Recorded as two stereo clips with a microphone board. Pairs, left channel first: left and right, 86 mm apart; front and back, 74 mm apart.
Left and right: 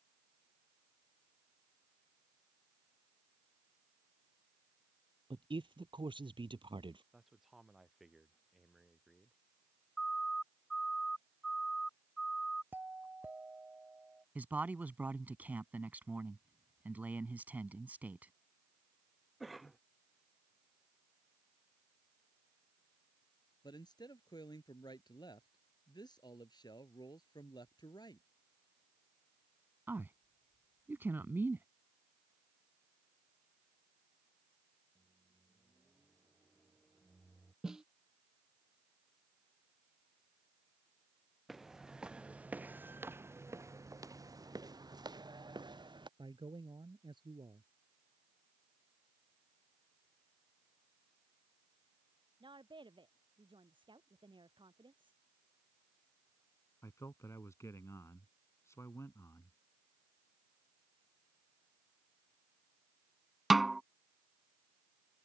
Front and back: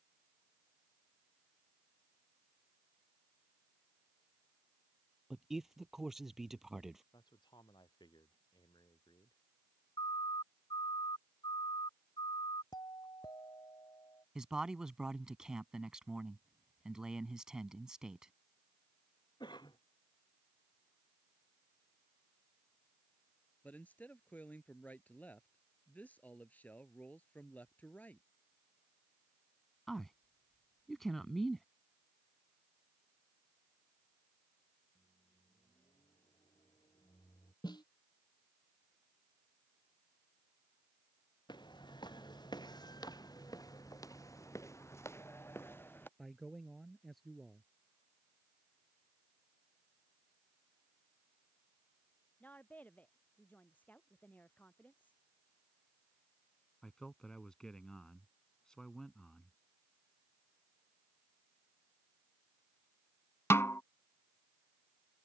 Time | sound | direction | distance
5.3 | a man speaking | 95° right | ?
7.1 | a man speaking | 5° right | ?
10.0 | a siren | 5° left | ?
12.7 | a doorbell | 20° right | ?
14.3 | a man speaking | 115° right | ?
19.4 | a cough | straight ahead | ?
23.6 | a man speaking | 65° left | ?
29.9 | a woman speaking | 80° right | ?
35.0 | a microwave | 5° right | ?
37.6 | a snare drum | 5° right | ?
41.5 | footsteps | straight ahead | ?
46.2 | a man speaking | 90° right | ?
52.4 | a woman speaking | 70° right | ?
56.8 | a man speaking | 75° left | ?
63.5 | a snare drum | straight ahead | ?